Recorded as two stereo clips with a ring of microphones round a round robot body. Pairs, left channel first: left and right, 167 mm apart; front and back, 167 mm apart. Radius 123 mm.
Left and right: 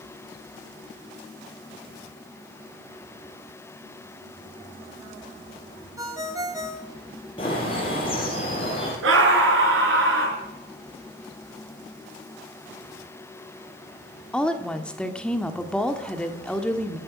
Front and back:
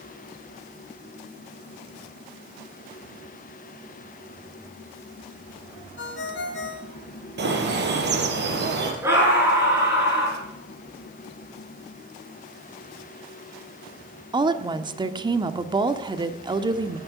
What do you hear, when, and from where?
6.0 s a ringtone: 20° right, 2.5 m
7.4 s a bird: 160° left, 4 m
9.0 s a scream: 100° right, 6 m
14.3 s a woman speaking: 170° left, 1.2 m